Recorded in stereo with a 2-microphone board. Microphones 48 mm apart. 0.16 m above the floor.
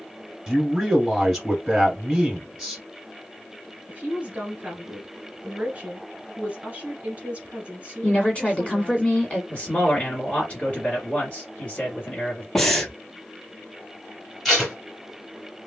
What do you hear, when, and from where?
0.5 s a man speaking: 5° right (ahead or behind), 1.1 m
3.9 s a woman speaking: 25° right (ahead or behind), 1.5 m
8.0 s a woman speaking: 25° left (ahead or behind), 1.4 m
9.5 s a man speaking: 25° left (ahead or behind), 1.5 m
12.6 s breathing: 5° left (ahead or behind), 1.1 m
14.4 s tape being pulled: centre (ahead or behind), 2 m